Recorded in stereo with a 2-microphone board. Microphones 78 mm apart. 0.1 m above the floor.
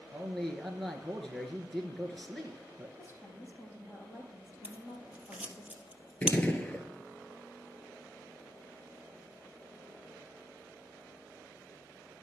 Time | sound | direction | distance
0.1 | a man speaking | 5° left (ahead or behind) | 1.7 m
3.0 | a woman speaking | 35° left (ahead or behind) | 3 m
4.6 | scissors | 15° right (ahead or behind) | 1.5 m
6.2 | a gunshot | 15° left (ahead or behind) | 1.3 m